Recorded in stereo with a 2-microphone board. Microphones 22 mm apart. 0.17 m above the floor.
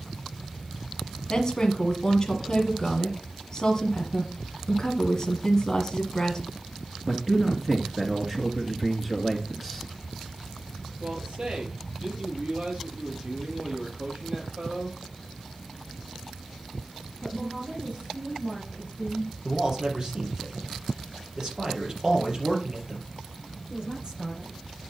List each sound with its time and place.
1.3 s a woman speaking: 25° left (ahead or behind), 1.6 m
7.0 s a man speaking: 10° right (ahead or behind), 1.8 m
11.0 s a man speaking: 50° right (ahead or behind), 4.5 m
17.2 s a woman speaking: 65° right (ahead or behind), 5 m
19.4 s a man speaking: 35° right (ahead or behind), 3.5 m
23.7 s a woman speaking: 45° right (ahead or behind), 3.5 m